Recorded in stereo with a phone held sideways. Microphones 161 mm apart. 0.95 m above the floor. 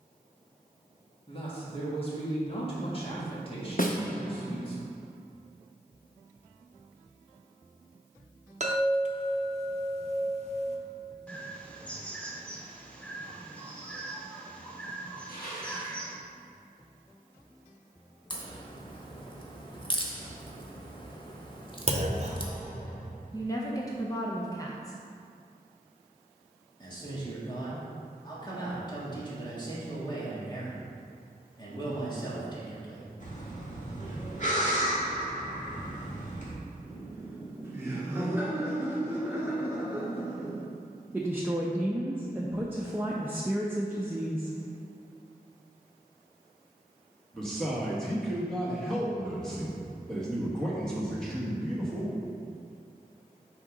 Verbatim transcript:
Thus, there was really not much affectation in their suits. You never get to the bottom of cats. As soon as you're gone, I'll come out and tell the teacher that I've sent you away on an errand, and will myself take your place. It destroyed demons and put to flight the spirits of disease. Besides, he could not help noticing that his new acquaintance was extremely beautiful.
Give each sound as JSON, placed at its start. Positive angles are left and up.
{"t": 1.3, "sound": "a man speaking", "side_deg": 35, "distance_m": 1.6}
{"t": 3.8, "sound": "a snare drum", "side_deg": 60, "distance_m": 0.9}
{"t": 8.6, "sound": "a chime", "side_deg": -45, "distance_m": 0.7}
{"t": 11.3, "sound": "a bird", "side_deg": 5, "distance_m": 0.8}
{"t": 15.2, "sound": "crushing", "side_deg": 70, "distance_m": 1.6}
{"t": 18.3, "sound": "a crack", "side_deg": 30, "distance_m": 0.8}
{"t": 21.9, "sound": "a clunk", "side_deg": -40, "distance_m": 0.8}
{"t": 23.3, "sound": "a woman speaking", "side_deg": 20, "distance_m": 0.7}
{"t": 26.8, "sound": "a man speaking", "side_deg": 25, "distance_m": 1.7}
{"t": 33.2, "sound": "breathing", "side_deg": 55, "distance_m": 1.4}
{"t": 36.8, "sound": "laughter", "side_deg": -10, "distance_m": 2.0}
{"t": 41.1, "sound": "a woman speaking", "side_deg": -10, "distance_m": 0.5}
{"t": 47.3, "sound": "a man speaking", "side_deg": 5, "distance_m": 1.3}